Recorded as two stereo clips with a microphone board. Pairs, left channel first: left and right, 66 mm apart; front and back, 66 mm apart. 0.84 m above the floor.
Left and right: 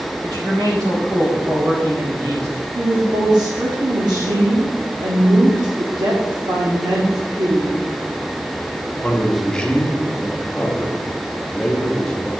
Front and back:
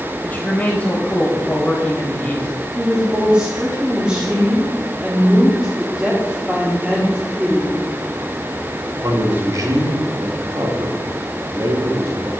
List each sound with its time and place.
0.2 s a man speaking: 65° right, 4 m
2.8 s a woman speaking: 105° right, 1.4 m
9.0 s a man speaking: 165° left, 1.4 m